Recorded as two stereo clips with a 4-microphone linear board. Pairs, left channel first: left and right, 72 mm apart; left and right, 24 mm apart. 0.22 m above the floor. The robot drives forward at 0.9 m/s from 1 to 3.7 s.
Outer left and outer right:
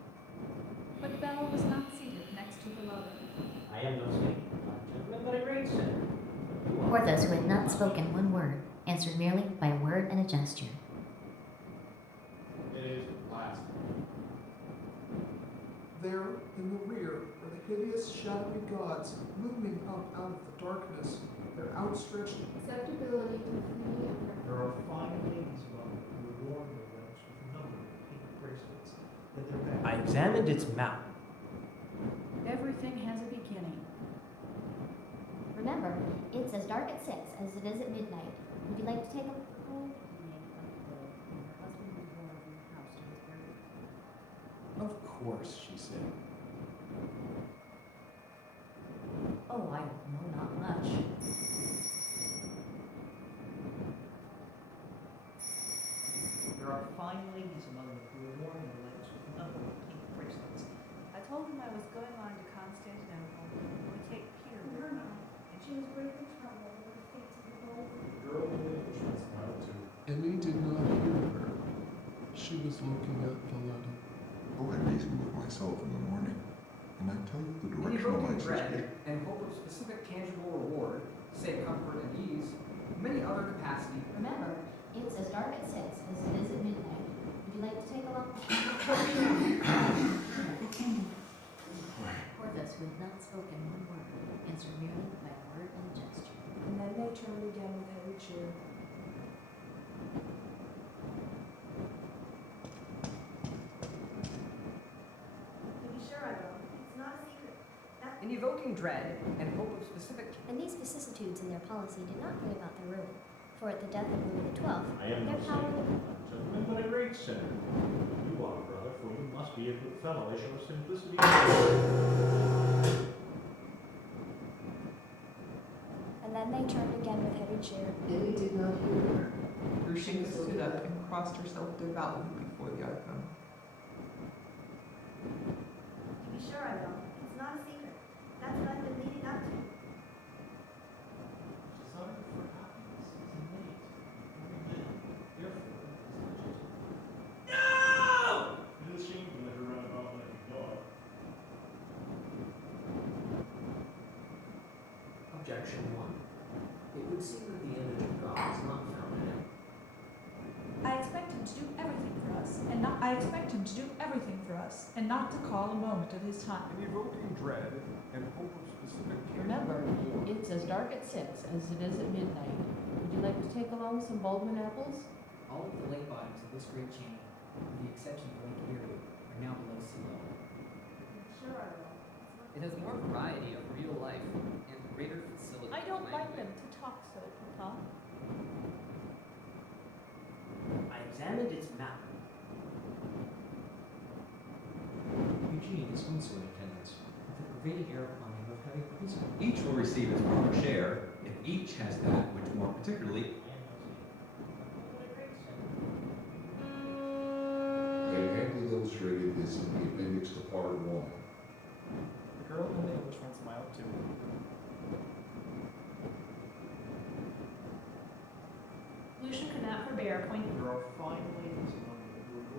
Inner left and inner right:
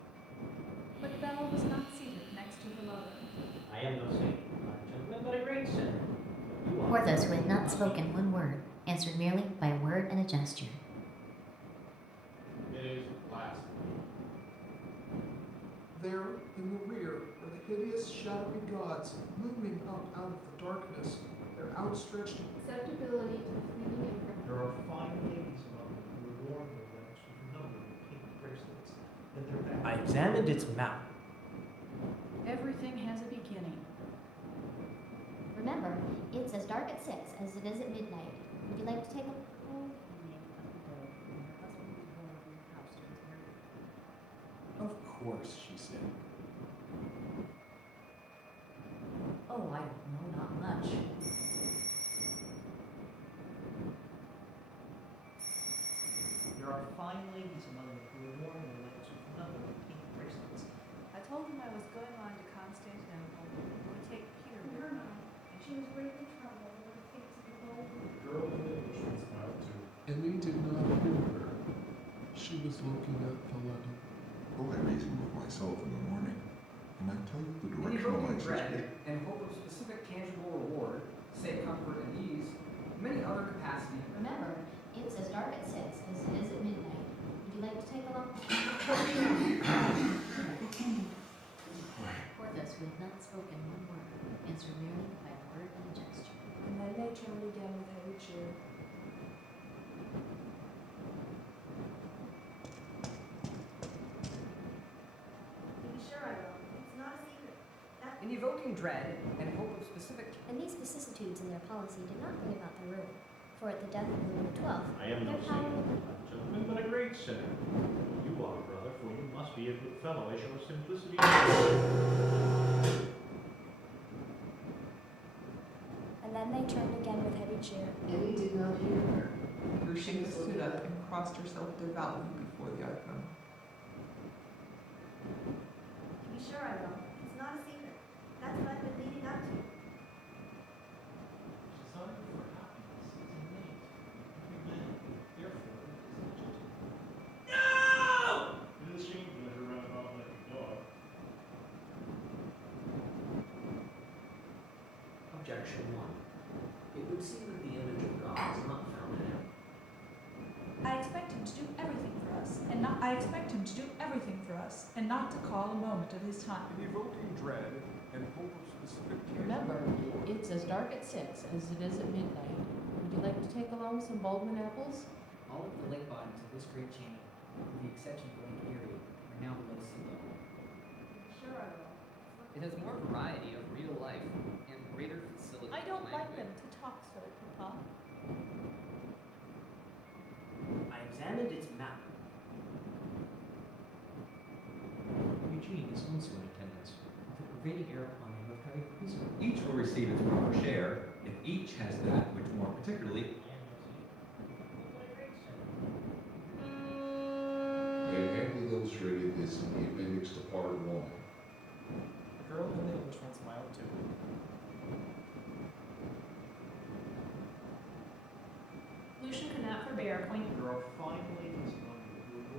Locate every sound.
1.0 s a woman speaking: 5° right (ahead or behind), 1.0 m; by 3.3 s centre (ahead or behind), 1.9 m
3.7 s a man speaking: 40° right (ahead or behind), 4 m
6.9 s a woman speaking: 20° right (ahead or behind), 1.1 m
12.7 s a man speaking: 55° right (ahead or behind), 3 m
15.9 s a woman speaking: 30° left (ahead or behind), 2 m
22.6 s a woman speaking: 50° right (ahead or behind), 3.5 m
24.4 s a man speaking: 50° right (ahead or behind), 3 m
29.8 s a man speaking: 10° right (ahead or behind), 1.1 m
32.5 s a woman speaking: 30° right (ahead or behind), 1.2 m
35.5 s a woman speaking: 20° left (ahead or behind), 1.4 m
39.4 s a woman speaking: 25° right (ahead or behind), 1.4 m
44.8 s a man speaking: centre (ahead or behind), 1.4 m
49.5 s a woman speaking: 20° right (ahead or behind), 1.3 m
51.2 s a doorbell: 30° left (ahead or behind), 2 m
56.6 s a man speaking: 10° right (ahead or behind), 2 m
61.1 s a woman speaking: 20° right (ahead or behind), 1.2 m
64.6 s a woman speaking: 50° right (ahead or behind), 4 m
68.1 s a man speaking: 45° right (ahead or behind), 3.5 m
70.1 s a woman speaking: 5° right (ahead or behind), 1.1 m
74.6 s a man speaking: 5° left (ahead or behind), 1.6 m
77.8 s a man speaking: 5° right (ahead or behind), 3 m
84.1 s a woman speaking: 25° left (ahead or behind), 2.5 m
88.3 s throat clearing: 20° left (ahead or behind), 2.5 m
92.4 s a woman speaking: 30° right (ahead or behind), 2 m
96.6 s a woman speaking: 5° right (ahead or behind), 3 m
102.6 s knocking: 20° right (ahead or behind), 0.7 m
105.8 s a woman speaking: 15° left (ahead or behind), 2.5 m
108.2 s a man speaking: 10° left (ahead or behind), 1.2 m
110.5 s a woman speaking: centre (ahead or behind), 1.1 m
114.9 s a man speaking: 65° right (ahead or behind), 2.5 m
121.2 s a drill: 35° right (ahead or behind), 3.5 m
126.2 s a woman speaking: 15° right (ahead or behind), 1.0 m
128.1 s a woman speaking: 30° right (ahead or behind), 4.5 m
129.8 s a woman speaking: 15° left (ahead or behind), 1.7 m
136.2 s a woman speaking: 20° right (ahead or behind), 2.5 m
141.7 s a man speaking: 40° right (ahead or behind), 4.5 m
147.5 s a scream: 15° right (ahead or behind), 3 m
148.8 s a man speaking: 40° right (ahead or behind), 4.5 m
155.3 s a man speaking: 40° right (ahead or behind), 3 m
158.4 s tapping: 35° right (ahead or behind), 5 m
160.8 s a woman speaking: 30° left (ahead or behind), 1.6 m
163.0 s a woman speaking: 15° left (ahead or behind), 1.1 m
166.7 s a man speaking: 20° right (ahead or behind), 1.0 m
169.4 s a woman speaking: 20° left (ahead or behind), 1.0 m
175.5 s a man speaking: 20° left (ahead or behind), 1.9 m
181.1 s a woman speaking: 50° right (ahead or behind), 1.6 m
182.5 s a man speaking: 30° right (ahead or behind), 1.4 m
185.7 s a woman speaking: 20° left (ahead or behind), 1.2 m
190.9 s a man speaking: 15° left (ahead or behind), 1.6 m
195.5 s a man speaking: 30° right (ahead or behind), 1.8 m
199.4 s a man speaking: 15° right (ahead or behind), 2 m
203.3 s a man speaking: 35° right (ahead or behind), 5 m
206.6 s a violin: 15° left (ahead or behind), 1.5 m
208.0 s a man speaking: 40° right (ahead or behind), 4.5 m
212.4 s a man speaking: 15° left (ahead or behind), 1.2 m
219.2 s a woman speaking: 15° right (ahead or behind), 2 m
220.5 s a man speaking: 25° right (ahead or behind), 2.5 m